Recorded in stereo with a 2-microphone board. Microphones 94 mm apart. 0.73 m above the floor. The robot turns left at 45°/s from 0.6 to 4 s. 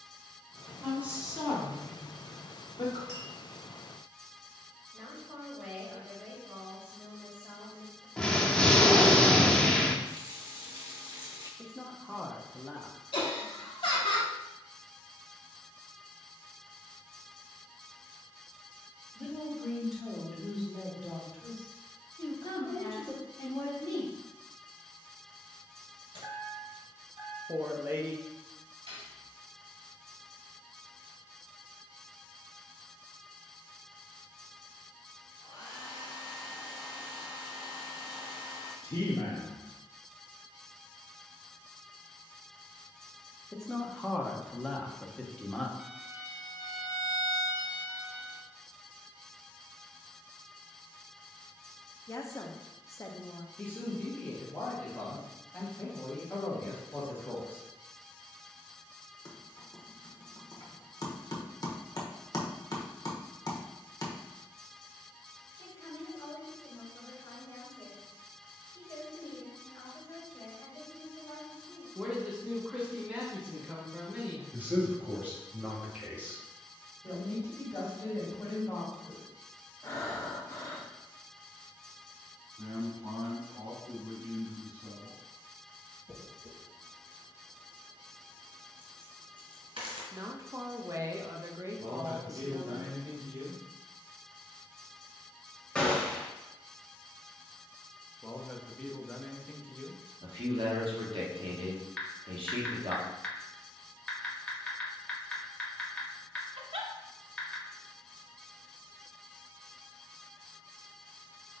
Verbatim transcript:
I'm sorry. Bec- Not far away are the Great Falls known as Solomon's Falls. It's not hard to laugh. Little green toad whose leg dog twists. You come, Hansel, and what of me? Poor lady. He-Man. It's not hard to laugh for fifty months. Yes'm, said Moore. He soon deviated widely from it, and fatally erroneous was his course. His coming is always a signal for her coming downstairs. He goes to meet her and offers her a chair as they begin to rise and swing. Where did this new Christy Mathewson come from, Minnie? This is, of course, not the case. They'll need to be dusted and put in boxes. Sam climbed awkwardly into the cell. Not far away are the Great Falls. Well, has the Beatles done anything to you? Well, has the Beetle done anything to you? A few letters were dictated. A sheet was done.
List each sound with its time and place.
0.8 s a woman speaking: 155° right, 1.5 m; by 3.0 s 110° left, 1.5 m
3.1 s tapping: 30° right (ahead or behind), 1.6 m; by 3.4 s 40° right (ahead or behind), 1.6 m
4.9 s a woman speaking: 10° right (ahead or behind), 1.5 m
8.2 s an explosion: 10° left (ahead or behind), 0.6 m
10.1 s a running tap: 45° right (ahead or behind), 1.1 m
11.6 s a man speaking: 5° right (ahead or behind), 0.7 m
13.1 s laughter: 65° left (ahead or behind), 1.2 m
19.1 s a woman speaking: 5° right (ahead or behind), 1.4 m
22.2 s a woman speaking: 50° left (ahead or behind), 1.5 m
26.1 s a chime: 70° right (ahead or behind), 2 m
27.5 s a woman speaking: 25° right (ahead or behind), 0.6 m
28.9 s cutlery clinking: 75° right (ahead or behind), 2 m
35.4 s a hair dryer: 45° left (ahead or behind), 1.2 m
38.8 s a man speaking: 40° left (ahead or behind), 0.8 m
43.5 s a man speaking: 5° left (ahead or behind), 0.7 m
45.8 s a violin: 15° right (ahead or behind), 0.9 m
52.1 s a woman speaking: 35° left (ahead or behind), 0.6 m
53.6 s a man speaking: 20° left (ahead or behind), 1.3 m
59.2 s typing on a keyboard: 40° left (ahead or behind), 0.8 m
65.6 s a woman speaking: 35° left (ahead or behind), 1.9 m
72.0 s a man speaking: 10° right (ahead or behind), 0.9 m
74.5 s a man speaking: 20° right (ahead or behind), 1.4 m
77.0 s a woman speaking: 30° left (ahead or behind), 2.0 m
79.8 s breathing: 30° left (ahead or behind), 0.7 m
82.6 s a man speaking: 65° right (ahead or behind), 2 m
86.1 s a dropped coin: 70° right (ahead or behind), 2 m
90.1 s a woman speaking: 35° right (ahead or behind), 0.5 m
91.8 s a man speaking: 55° right (ahead or behind), 1.7 m
95.8 s a gunshot: 10° left (ahead or behind), 0.8 m
98.2 s a man speaking: 10° left (ahead or behind), 0.5 m
100.2 s a man speaking: 65° right (ahead or behind), 1.0 m
102.0 s typing on a keyboard: 10° left (ahead or behind), 1.0 m
106.6 s a giggle: 70° right (ahead or behind), 0.6 m